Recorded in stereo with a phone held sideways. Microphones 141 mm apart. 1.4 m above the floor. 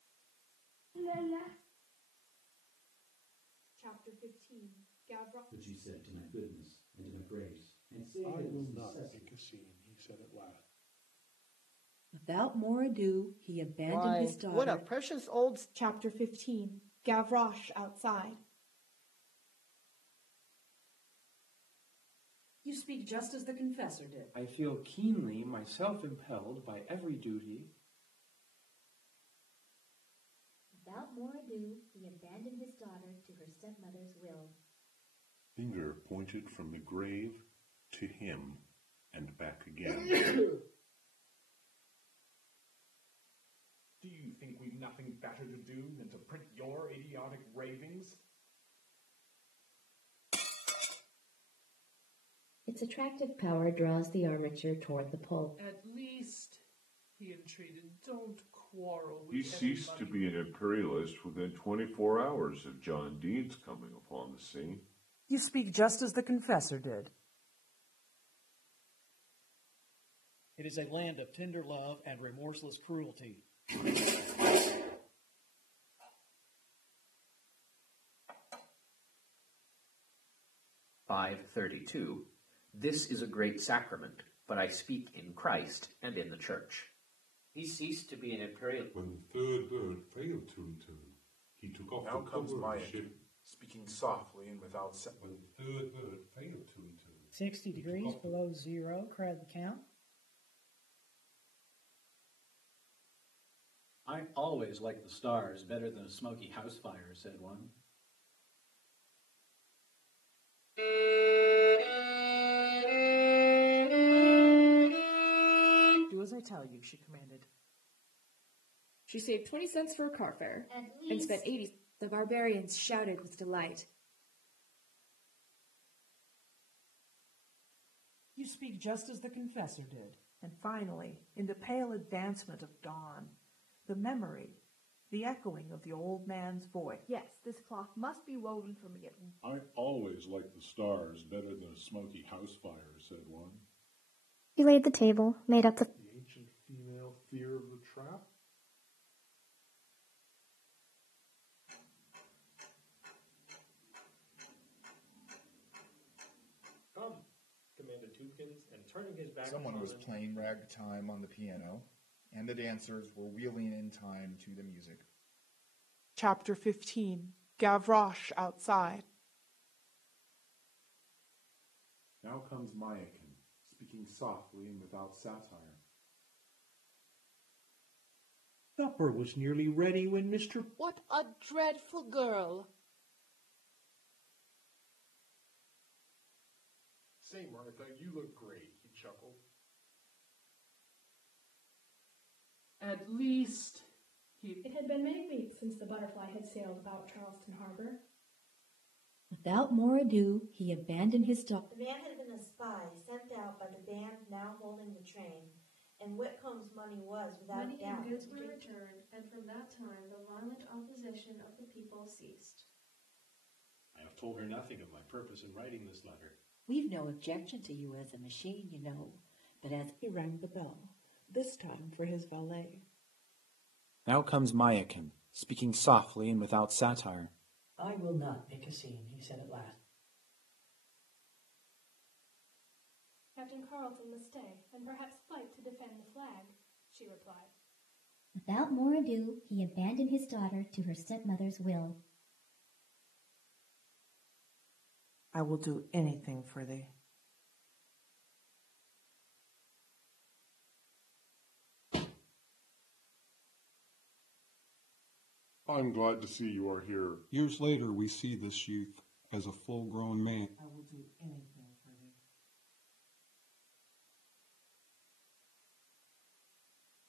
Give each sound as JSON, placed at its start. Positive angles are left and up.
{"t": 0.9, "sound": "a child speaking", "side_deg": -50, "distance_m": 1.0}
{"t": 3.8, "sound": "a woman speaking", "side_deg": -70, "distance_m": 5.5}
{"t": 5.5, "sound": "a man speaking", "side_deg": -80, "distance_m": 4.0}
{"t": 8.2, "sound": "a man speaking", "side_deg": 60, "distance_m": 1.8}
{"t": 12.1, "sound": "a woman speaking", "side_deg": -75, "distance_m": 1.2}
{"t": 13.9, "sound": "a man speaking", "side_deg": 0, "distance_m": 1.0}
{"t": 15.8, "sound": "a woman speaking", "side_deg": -50, "distance_m": 1.6}
{"t": 22.6, "sound": "a woman speaking", "side_deg": -80, "distance_m": 2.5}
{"t": 24.4, "sound": "a man speaking", "side_deg": -50, "distance_m": 2.5}
{"t": 30.7, "sound": "a woman speaking", "side_deg": 5, "distance_m": 4.5}
{"t": 35.6, "sound": "a man speaking", "side_deg": -65, "distance_m": 1.2}
{"t": 39.9, "sound": "a sneeze", "side_deg": -80, "distance_m": 5.0}
{"t": 44.0, "sound": "a man speaking", "side_deg": -75, "distance_m": 1.4}
{"t": 50.3, "sound": "dishes clattering", "side_deg": 45, "distance_m": 1.0}
{"t": 52.7, "sound": "a woman speaking", "side_deg": 80, "distance_m": 1.3}
{"t": 55.6, "sound": "a woman speaking", "side_deg": -80, "distance_m": 1.7}
{"t": 59.3, "sound": "a man speaking", "side_deg": -5, "distance_m": 1.5}
{"t": 65.3, "sound": "a woman speaking", "side_deg": 20, "distance_m": 0.5}
{"t": 70.6, "sound": "a man speaking", "side_deg": 60, "distance_m": 0.8}
{"t": 73.7, "sound": "a splash", "side_deg": -65, "distance_m": 1.6}
{"t": 76.0, "sound": "cutlery clinking", "side_deg": -20, "distance_m": 4.5}
{"t": 81.1, "sound": "a man speaking", "side_deg": 20, "distance_m": 2.0}
{"t": 87.5, "sound": "a man speaking", "side_deg": -20, "distance_m": 3.5}
{"t": 88.9, "sound": "a man speaking", "side_deg": -65, "distance_m": 3.5}
{"t": 92.0, "sound": "a man speaking", "side_deg": 0, "distance_m": 4.5}
{"t": 95.2, "sound": "a man speaking", "side_deg": -80, "distance_m": 9.5}
{"t": 97.3, "sound": "a man speaking", "side_deg": 85, "distance_m": 1.4}
{"t": 104.1, "sound": "a man speaking", "side_deg": -5, "distance_m": 4.0}
{"t": 110.8, "sound": "a violin", "side_deg": 80, "distance_m": 1.7}
{"t": 116.1, "sound": "a woman speaking", "side_deg": -25, "distance_m": 1.2}
{"t": 119.1, "sound": "a woman speaking", "side_deg": 75, "distance_m": 0.7}
{"t": 120.7, "sound": "a woman speaking", "side_deg": -40, "distance_m": 6.5}
{"t": 122.0, "sound": "a woman speaking", "side_deg": -85, "distance_m": 1.1}
{"t": 128.4, "sound": "a woman speaking", "side_deg": -55, "distance_m": 1.1}
{"t": 130.4, "sound": "a woman speaking", "side_deg": 15, "distance_m": 1.7}
{"t": 137.1, "sound": "a woman speaking", "side_deg": 0, "distance_m": 0.9}
{"t": 139.4, "sound": "a man speaking", "side_deg": -50, "distance_m": 2.0}
{"t": 144.6, "sound": "a woman speaking", "side_deg": 15, "distance_m": 0.5}
{"t": 146.0, "sound": "a man speaking", "side_deg": 60, "distance_m": 1.6}
{"t": 151.7, "sound": "ticking", "side_deg": -85, "distance_m": 6.0}
{"t": 156.9, "sound": "a man speaking", "side_deg": -85, "distance_m": 3.0}
{"t": 159.4, "sound": "a man speaking", "side_deg": 80, "distance_m": 1.1}
{"t": 166.2, "sound": "a woman speaking", "side_deg": 0, "distance_m": 0.5}
{"t": 172.2, "sound": "a man speaking", "side_deg": -75, "distance_m": 1.4}
{"t": 178.8, "sound": "a man speaking", "side_deg": -80, "distance_m": 0.8}
{"t": 180.8, "sound": "a woman speaking", "side_deg": -40, "distance_m": 0.6}
{"t": 187.2, "sound": "a man speaking", "side_deg": -10, "distance_m": 4.0}
{"t": 192.8, "sound": "a woman speaking", "side_deg": 10, "distance_m": 3.5}
{"t": 194.6, "sound": "a woman speaking", "side_deg": -85, "distance_m": 2.5}
{"t": 199.3, "sound": "a woman speaking", "side_deg": -55, "distance_m": 1.0}
{"t": 201.7, "sound": "a woman speaking", "side_deg": -45, "distance_m": 6.5}
{"t": 207.5, "sound": "a woman speaking", "side_deg": -85, "distance_m": 7.0}
{"t": 213.9, "sound": "a man speaking", "side_deg": -55, "distance_m": 4.0}
{"t": 216.7, "sound": "a woman speaking", "side_deg": 55, "distance_m": 2.0}
{"t": 220.0, "sound": "a woman speaking", "side_deg": 70, "distance_m": 1.3}
{"t": 224.1, "sound": "a man speaking", "side_deg": -45, "distance_m": 0.5}
{"t": 227.8, "sound": "a man speaking", "side_deg": -65, "distance_m": 5.5}
{"t": 233.4, "sound": "a woman speaking", "side_deg": -45, "distance_m": 4.5}
{"t": 238.3, "sound": "a woman speaking", "side_deg": 75, "distance_m": 1.1}
{"t": 245.3, "sound": "a woman speaking", "side_deg": 10, "distance_m": 1.0}
{"t": 251.9, "sound": "a whoosh", "side_deg": 45, "distance_m": 1.9}
{"t": 255.7, "sound": "a man speaking", "side_deg": 50, "distance_m": 1.0}
{"t": 257.3, "sound": "a man speaking", "side_deg": 50, "distance_m": 0.7}
{"t": 260.6, "sound": "a woman speaking", "side_deg": -85, "distance_m": 10.0}